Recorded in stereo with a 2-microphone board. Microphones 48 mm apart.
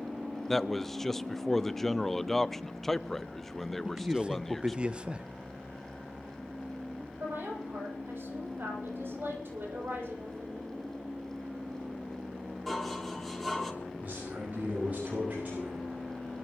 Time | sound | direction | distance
0.5 | a man speaking | 5° left (ahead or behind) | 0.5 m
3.9 | a man speaking | 25° right (ahead or behind) | 0.6 m
7.2 | a woman speaking | 55° right (ahead or behind) | 7.5 m
12.7 | dishes clattering | 5° left (ahead or behind) | 2.5 m
14.0 | a man speaking | 40° right (ahead or behind) | 9 m